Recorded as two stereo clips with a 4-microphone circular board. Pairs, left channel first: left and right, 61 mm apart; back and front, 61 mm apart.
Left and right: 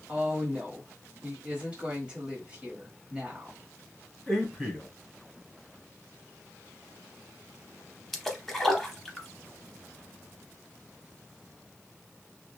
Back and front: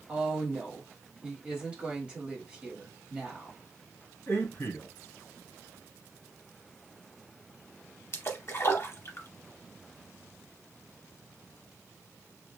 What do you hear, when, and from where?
0.1 s a woman speaking: 45° right, 1.1 m
4.3 s a man speaking: straight behind, 1.7 m
8.1 s a splash: 175° left, 0.6 m